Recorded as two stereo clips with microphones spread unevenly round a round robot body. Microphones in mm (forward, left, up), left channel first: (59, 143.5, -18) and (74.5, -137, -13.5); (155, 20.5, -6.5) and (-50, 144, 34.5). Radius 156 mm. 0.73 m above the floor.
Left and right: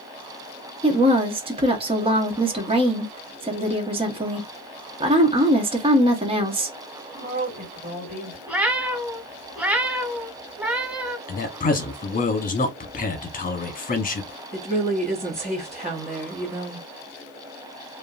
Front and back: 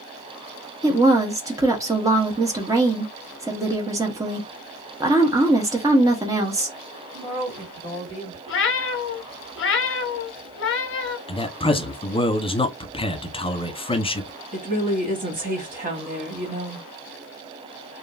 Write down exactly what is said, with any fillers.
"It was, to put up so long with Mister Vrain," said Lydia resentfully. "But I'm honest if I'm nothing else." And at present, the world is not prepared to tolerate friendship. It really isn't safe down there, you know.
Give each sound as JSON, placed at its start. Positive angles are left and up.
{"t": 0.8, "sound": "a woman speaking", "azimuth_deg": -130, "distance_m": 0.7}
{"t": 7.1, "sound": "a woman speaking", "azimuth_deg": -165, "distance_m": 2.0}
{"t": 8.5, "sound": "a cat meowing", "azimuth_deg": -5, "distance_m": 0.7}
{"t": 11.3, "sound": "a man speaking", "azimuth_deg": 35, "distance_m": 1.0}
{"t": 14.5, "sound": "a woman speaking", "azimuth_deg": -150, "distance_m": 1.2}